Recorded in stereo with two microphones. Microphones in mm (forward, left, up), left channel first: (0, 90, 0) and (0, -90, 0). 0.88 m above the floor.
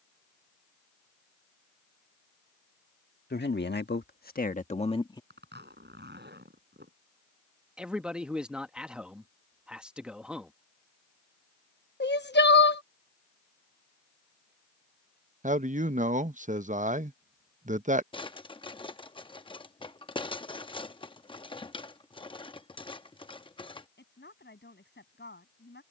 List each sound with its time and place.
3.3 s a man speaking: 70° left (ahead or behind); by 5.2 s 20° left (ahead or behind)
5.3 s a zipper: 70° right (ahead or behind)
7.8 s a man speaking: 5° right (ahead or behind)
12.0 s crying: 75° left (ahead or behind)
15.4 s a man speaking: 45° right (ahead or behind)
18.1 s a drawer: 30° left (ahead or behind)
24.0 s a woman speaking: 85° left